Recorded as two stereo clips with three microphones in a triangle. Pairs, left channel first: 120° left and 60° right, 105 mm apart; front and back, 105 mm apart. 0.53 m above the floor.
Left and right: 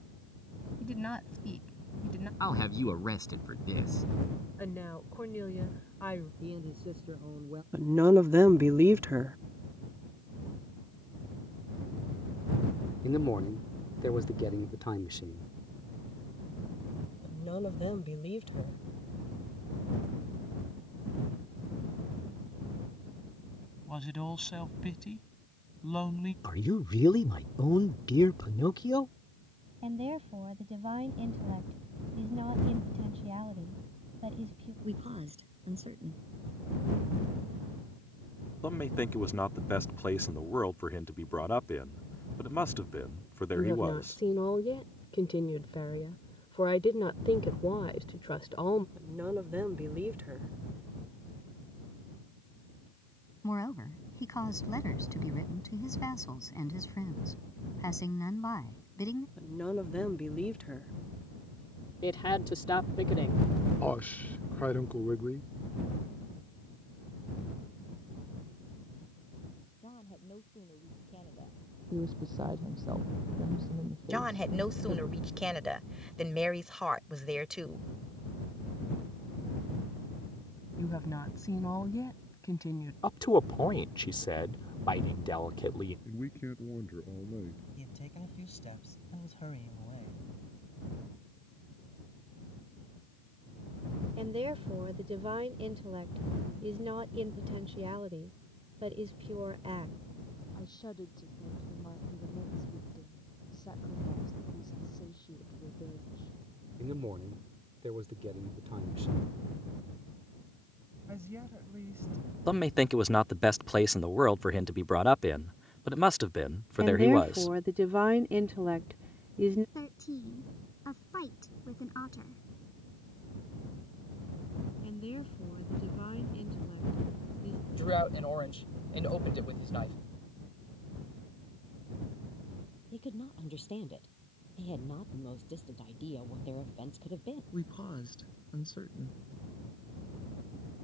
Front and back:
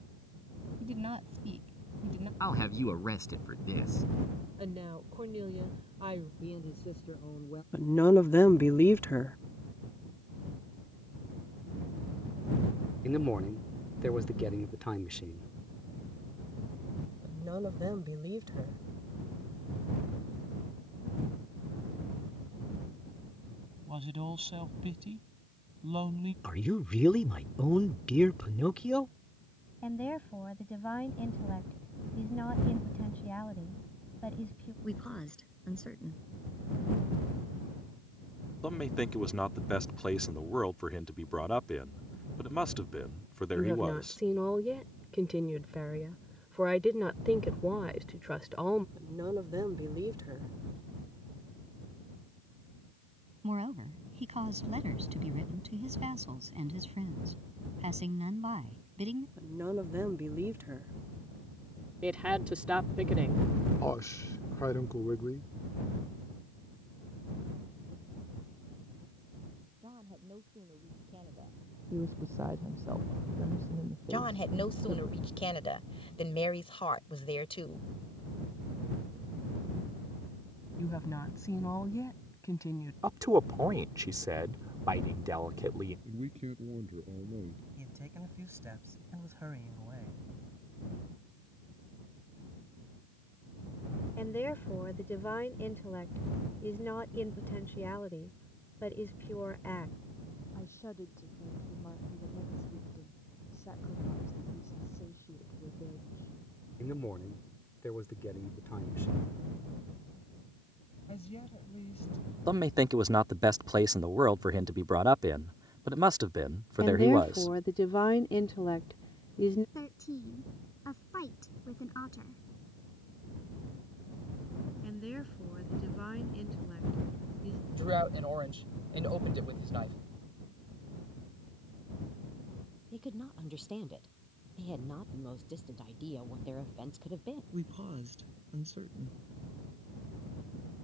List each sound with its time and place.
0.8 s a woman speaking: 160° right
2.4 s a man speaking: 60° left
4.6 s a woman speaking: 170° right
6.4 s a man speaking: 25° right
7.7 s a woman speaking: 30° right
13.0 s a man speaking: 80° left
17.2 s a woman speaking: 130° left
23.9 s a woman speaking: 155° right
26.4 s a man speaking: 80° left
29.8 s a woman speaking: 75° right
34.8 s a woman speaking: 85° right
38.6 s a man speaking: 75° left
43.5 s a woman speaking: 95° left
49.0 s a woman speaking: 130° right
53.4 s a woman speaking: straight behind
59.4 s a woman speaking: straight behind
62.0 s a woman speaking: 105° left
63.8 s a man speaking: 50° left
69.8 s a woman speaking: 145° left
71.9 s a woman speaking: 115° right
74.1 s a woman speaking: 25° left
80.8 s a woman speaking: 60° left
83.0 s a man speaking: 140° left
86.0 s a man speaking: 175° right
87.8 s a man speaking: 115° left
94.2 s a woman speaking: 65° right
100.5 s a woman speaking: 65° left
106.8 s a man speaking: 65° right
111.1 s a woman speaking: 5° left
112.5 s a man speaking: 150° right
116.8 s a woman speaking: 5° left
119.8 s a woman speaking: 60° left
124.8 s a woman speaking: 90° left
127.7 s a man speaking: 150° left
132.9 s a woman speaking: 90° left
137.5 s a woman speaking: 165° left